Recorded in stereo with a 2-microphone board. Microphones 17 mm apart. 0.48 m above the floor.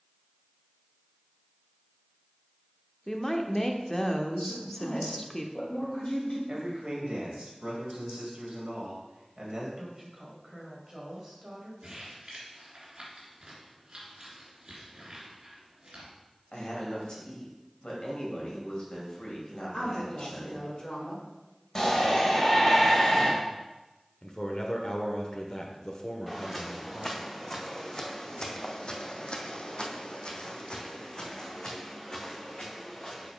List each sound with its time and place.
3.1 s a woman speaking: 30° left (ahead or behind), 0.8 m
4.5 s a woman speaking: 55° left (ahead or behind), 2 m
6.5 s a man speaking: 55° right (ahead or behind), 2 m
9.8 s a woman speaking: 30° right (ahead or behind), 2.5 m
11.8 s crumpling: 60° right (ahead or behind), 3 m
16.5 s a man speaking: 55° left (ahead or behind), 2.5 m
19.7 s a woman speaking: 45° left (ahead or behind), 2 m
21.8 s a shout: 30° left (ahead or behind), 2.5 m
24.2 s a man speaking: 45° left (ahead or behind), 1.2 m
26.3 s footsteps: 25° left (ahead or behind), 2 m; by 33.3 s 30° left (ahead or behind), 2.5 m